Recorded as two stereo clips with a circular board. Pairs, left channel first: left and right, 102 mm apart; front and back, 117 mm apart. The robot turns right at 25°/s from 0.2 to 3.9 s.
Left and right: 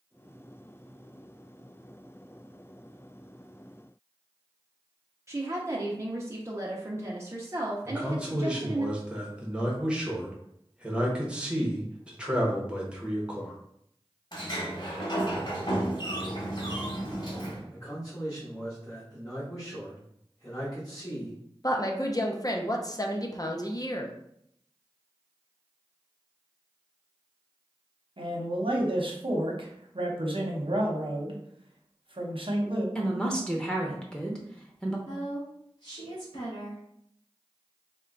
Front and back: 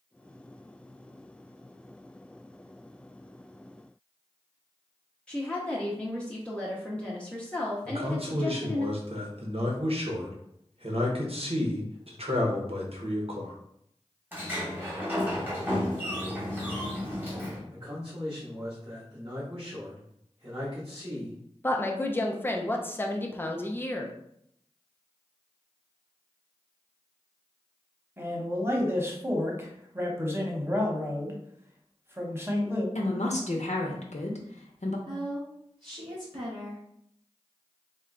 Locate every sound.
5.3 s a woman speaking: 70° right, 0.6 m
7.8 s a man speaking: 170° right, 1.0 m
14.3 s a sliding door: 110° left, 1.2 m
17.7 s a man speaking: 145° left, 2 m
21.6 s a woman speaking: 65° left, 0.5 m
28.2 s a man speaking: 110° right, 0.9 m
33.0 s a woman speaking: 10° left, 0.6 m
35.1 s a woman speaking: 135° left, 1.2 m